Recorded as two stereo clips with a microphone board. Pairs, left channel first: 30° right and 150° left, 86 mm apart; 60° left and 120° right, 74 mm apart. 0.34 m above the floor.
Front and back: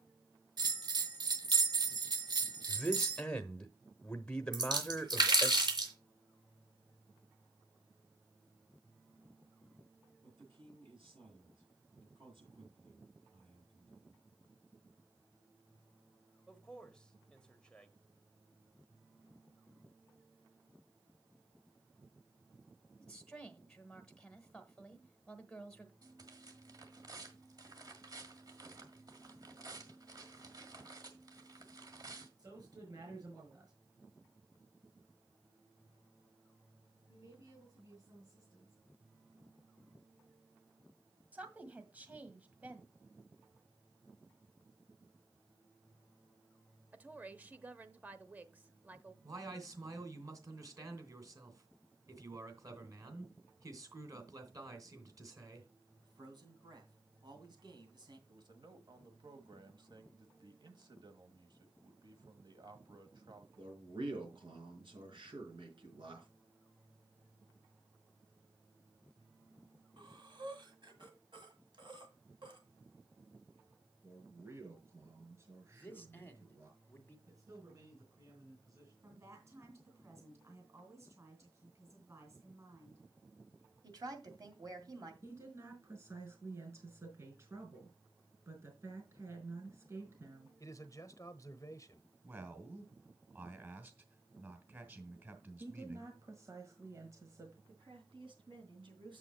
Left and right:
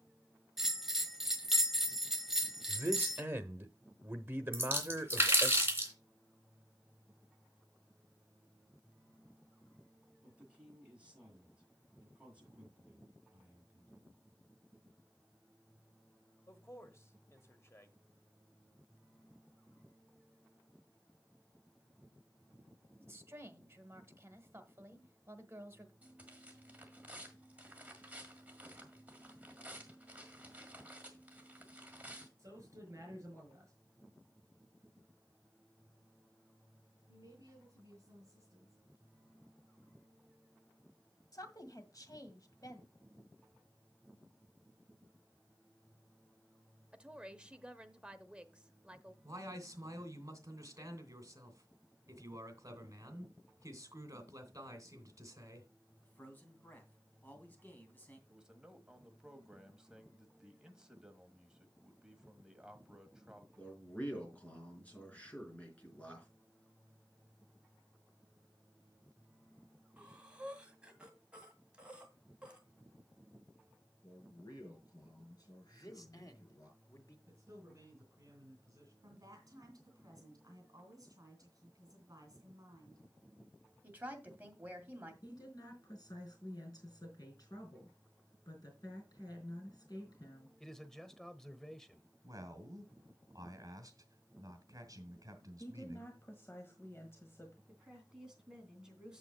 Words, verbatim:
This end would be the matter of essence. But the king is silent, consequently I am. Of course, answered Shaggy. Strange, remarked Kenneth thoughtfully, while the girls were... So stood matters among us. We may be able to be of some assistance. Something had changed then. A Tory, she governed by the Whigs, like a... Why I smile you must understand of yourself. If you are a clever man, his screwed-up left eye seemed to say. Frozen breath always gave the same... There was a note on the program saying that the incidental music would be from the opera Trout. The real clowns are sure to make you laugh. The real clowns are sure this to make you laugh. Would be... It still remains a preeminent position. From that time to the present, I have always tried to keep his advice in mind. He tried to think where he might... He did not precisely anticipate trouble, but the fact had not escaped him. It is a just observation. Well, I asked, not catching the captain's he meaning. He did not precisely anticipate... The craftiest men in Jerusalem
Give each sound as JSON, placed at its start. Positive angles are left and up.
{"t": 0.6, "sound": "a bell", "azimuth_deg": 155, "distance_m": 1.5}
{"t": 2.7, "sound": "a man speaking", "azimuth_deg": -90, "distance_m": 0.9}
{"t": 4.5, "sound": "a splash", "azimuth_deg": 180, "distance_m": 3.0}
{"t": 10.2, "sound": "a woman speaking", "azimuth_deg": 165, "distance_m": 7.5}
{"t": 16.5, "sound": "a man speaking", "azimuth_deg": 45, "distance_m": 1.6}
{"t": 23.0, "sound": "a woman speaking", "azimuth_deg": -100, "distance_m": 1.1}
{"t": 26.0, "sound": "tearing paper", "azimuth_deg": 175, "distance_m": 1.8}
{"t": 32.4, "sound": "a man speaking", "azimuth_deg": -165, "distance_m": 5.5}
{"t": 37.1, "sound": "a woman speaking", "azimuth_deg": -160, "distance_m": 4.5}
{"t": 41.3, "sound": "a woman speaking", "azimuth_deg": 80, "distance_m": 1.8}
{"t": 46.9, "sound": "a woman speaking", "azimuth_deg": -175, "distance_m": 0.8}
{"t": 49.2, "sound": "a man speaking", "azimuth_deg": -160, "distance_m": 2.5}
{"t": 56.0, "sound": "a man speaking", "azimuth_deg": 125, "distance_m": 3.0}
{"t": 58.3, "sound": "a man speaking", "azimuth_deg": 160, "distance_m": 1.5}
{"t": 63.6, "sound": "a man speaking", "azimuth_deg": 130, "distance_m": 4.0}
{"t": 70.0, "sound": "breathing", "azimuth_deg": 165, "distance_m": 1.8}
{"t": 74.0, "sound": "a man speaking", "azimuth_deg": 95, "distance_m": 5.5}
{"t": 75.7, "sound": "a man speaking", "azimuth_deg": 35, "distance_m": 1.8}
{"t": 77.3, "sound": "a man speaking", "azimuth_deg": -165, "distance_m": 3.5}
{"t": 79.0, "sound": "a woman speaking", "azimuth_deg": -155, "distance_m": 3.0}
{"t": 83.8, "sound": "a woman speaking", "azimuth_deg": 180, "distance_m": 2.5}
{"t": 85.2, "sound": "a woman speaking", "azimuth_deg": 95, "distance_m": 5.5}
{"t": 90.6, "sound": "a man speaking", "azimuth_deg": -20, "distance_m": 1.1}
{"t": 92.2, "sound": "a man speaking", "azimuth_deg": -145, "distance_m": 2.5}
{"t": 95.6, "sound": "a woman speaking", "azimuth_deg": 110, "distance_m": 1.5}
{"t": 97.7, "sound": "a woman speaking", "azimuth_deg": 160, "distance_m": 3.5}